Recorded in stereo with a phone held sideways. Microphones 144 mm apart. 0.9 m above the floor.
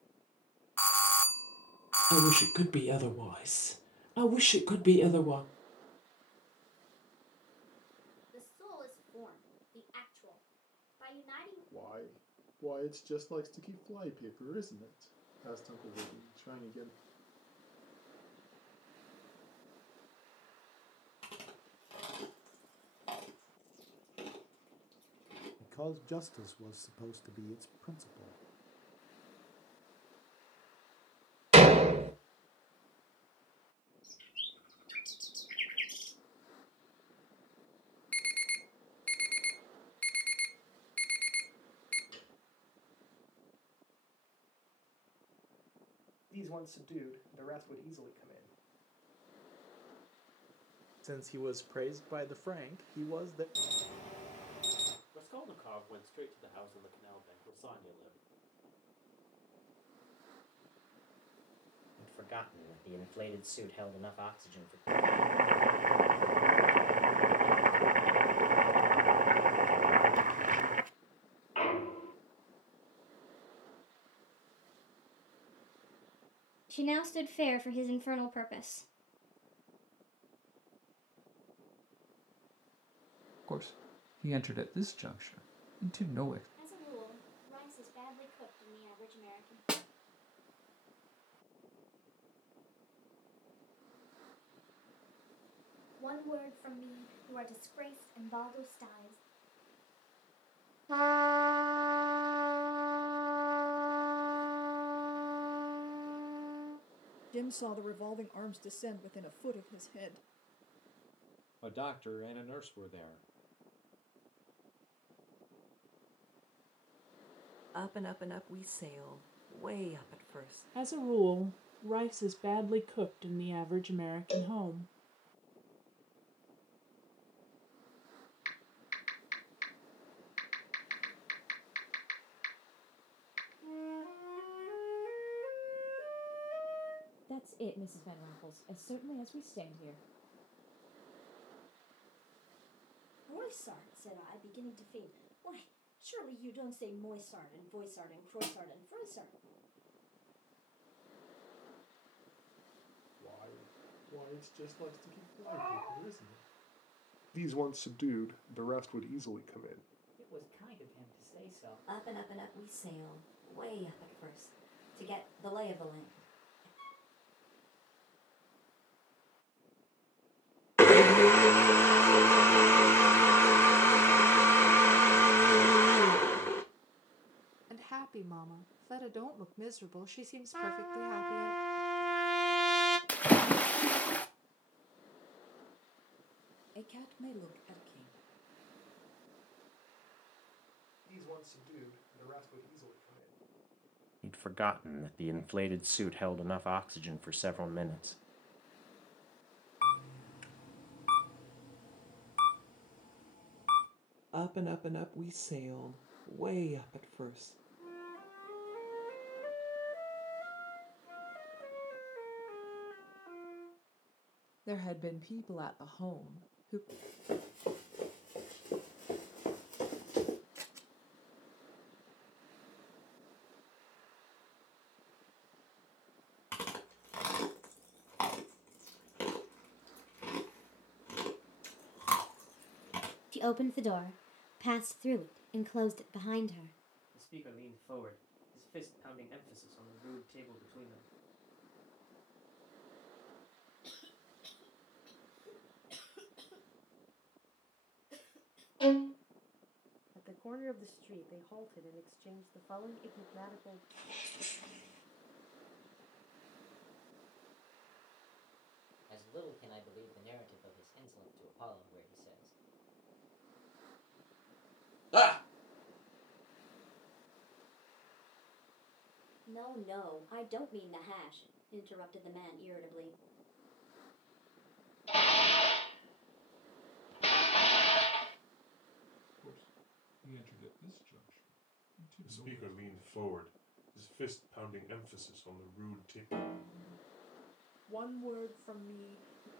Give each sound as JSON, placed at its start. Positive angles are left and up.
{"t": 0.8, "sound": "a doorbell", "side_deg": 15, "distance_m": 0.8}
{"t": 2.1, "sound": "a woman speaking", "side_deg": 60, "distance_m": 2.5}
{"t": 8.3, "sound": "a woman speaking", "side_deg": 30, "distance_m": 2.5}
{"t": 11.7, "sound": "a man speaking", "side_deg": 30, "distance_m": 1.8}
{"t": 15.9, "sound": "a whoosh", "side_deg": 70, "distance_m": 2.5}
{"t": 21.2, "sound": "chewing", "side_deg": 45, "distance_m": 3.0}
{"t": 25.6, "sound": "a man speaking", "side_deg": 20, "distance_m": 0.8}
{"t": 31.5, "sound": "a door slam", "side_deg": -50, "distance_m": 1.0}
{"t": 34.0, "sound": "a bird", "side_deg": 80, "distance_m": 4.0}
{"t": 38.1, "sound": "an alarm", "side_deg": 10, "distance_m": 0.8}
{"t": 42.1, "sound": "a piano", "side_deg": 35, "distance_m": 3.0}
{"t": 46.3, "sound": "a man speaking", "side_deg": 60, "distance_m": 2.0}
{"t": 51.0, "sound": "a man speaking", "side_deg": -25, "distance_m": 0.8}
{"t": 53.5, "sound": "an alarm", "side_deg": 60, "distance_m": 2.5}
{"t": 55.1, "sound": "a man speaking", "side_deg": 45, "distance_m": 3.0}
{"t": 62.0, "sound": "a man speaking", "side_deg": 80, "distance_m": 2.5}
{"t": 64.9, "sound": "chopping", "side_deg": -75, "distance_m": 0.5}
{"t": 71.5, "sound": "a clunk", "side_deg": 60, "distance_m": 1.1}
{"t": 76.7, "sound": "a woman speaking", "side_deg": 65, "distance_m": 1.2}
{"t": 83.5, "sound": "a man speaking", "side_deg": -25, "distance_m": 1.0}
{"t": 86.6, "sound": "a woman speaking", "side_deg": 40, "distance_m": 3.5}
{"t": 89.7, "sound": "a snare drum", "side_deg": -5, "distance_m": 1.0}
{"t": 96.0, "sound": "a woman speaking", "side_deg": 85, "distance_m": 3.0}
{"t": 100.9, "sound": "a trumpet", "side_deg": -30, "distance_m": 0.8}
{"t": 107.3, "sound": "a woman speaking", "side_deg": 75, "distance_m": 0.8}
{"t": 111.6, "sound": "a man speaking", "side_deg": 50, "distance_m": 1.2}
{"t": 117.7, "sound": "a woman speaking", "side_deg": -15, "distance_m": 0.8}
{"t": 120.8, "sound": "a woman speaking", "side_deg": -30, "distance_m": 0.5}
{"t": 124.3, "sound": "a cowbell", "side_deg": 45, "distance_m": 1.6}
{"t": 128.4, "sound": "typing on a keyboard", "side_deg": 80, "distance_m": 3.0}
{"t": 133.6, "sound": "a flute", "side_deg": 75, "distance_m": 3.0}
{"t": 137.3, "sound": "a woman speaking", "side_deg": 45, "distance_m": 0.7}
{"t": 143.3, "sound": "a woman speaking", "side_deg": 70, "distance_m": 3.0}
{"t": 148.4, "sound": "a snare drum", "side_deg": 65, "distance_m": 2.5}
{"t": 153.2, "sound": "a man speaking", "side_deg": 65, "distance_m": 2.5}
{"t": 155.4, "sound": "a cat meowing", "side_deg": 55, "distance_m": 2.5}
{"t": 157.3, "sound": "a man speaking", "side_deg": 60, "distance_m": 0.8}
{"t": 160.2, "sound": "a man speaking", "side_deg": 50, "distance_m": 4.0}
{"t": 161.9, "sound": "a woman speaking", "side_deg": 40, "distance_m": 4.0}
{"t": 166.8, "sound": "a flute", "side_deg": 50, "distance_m": 3.5}
{"t": 170.8, "sound": "a blender", "side_deg": 20, "distance_m": 0.9}
{"t": 177.7, "sound": "a woman speaking", "side_deg": -25, "distance_m": 0.8}
{"t": 180.5, "sound": "a trumpet", "side_deg": 0, "distance_m": 1.2}
{"t": 183.1, "sound": "a splash", "side_deg": 10, "distance_m": 0.8}
{"t": 186.8, "sound": "a woman speaking", "side_deg": 80, "distance_m": 1.8}
{"t": 191.1, "sound": "a man speaking", "side_deg": 70, "distance_m": 4.5}
{"t": 194.2, "sound": "a man speaking", "side_deg": -10, "distance_m": 0.7}
{"t": 199.8, "sound": "a camera shutter", "side_deg": 75, "distance_m": 1.2}
{"t": 204.3, "sound": "a woman speaking", "side_deg": -50, "distance_m": 0.7}
{"t": 207.8, "sound": "a flute", "side_deg": 20, "distance_m": 1.3}
{"t": 214.7, "sound": "a woman speaking", "side_deg": 25, "distance_m": 0.7}
{"t": 216.9, "sound": "running footsteps", "side_deg": 75, "distance_m": 3.5}
{"t": 220.6, "sound": "scissors", "side_deg": -20, "distance_m": 1.0}
{"t": 226.5, "sound": "chewing", "side_deg": 15, "distance_m": 2.0}
{"t": 233.3, "sound": "a woman speaking", "side_deg": 60, "distance_m": 1.2}
{"t": 237.1, "sound": "a man speaking", "side_deg": 15, "distance_m": 2.0}
{"t": 243.8, "sound": "a cough", "side_deg": 10, "distance_m": 1.8}
{"t": 248.8, "sound": "a violin", "side_deg": 40, "distance_m": 1.2}
{"t": 250.2, "sound": "a woman speaking", "side_deg": 15, "distance_m": 1.6}
{"t": 253.9, "sound": "a sneeze", "side_deg": 65, "distance_m": 2.5}
{"t": 259.1, "sound": "a man speaking", "side_deg": 35, "distance_m": 3.0}
{"t": 265.1, "sound": "a shout", "side_deg": 40, "distance_m": 2.5}
{"t": 269.5, "sound": "a woman speaking", "side_deg": 40, "distance_m": 3.5}
{"t": 275.1, "sound": "dishes clattering", "side_deg": 50, "distance_m": 1.1}
{"t": 279.4, "sound": "a man speaking", "side_deg": 75, "distance_m": 5.0}
{"t": 282.2, "sound": "a man speaking", "side_deg": 60, "distance_m": 3.0}
{"t": 286.3, "sound": "a piano", "side_deg": 75, "distance_m": 3.0}
{"t": 287.9, "sound": "a woman speaking", "side_deg": 70, "distance_m": 2.5}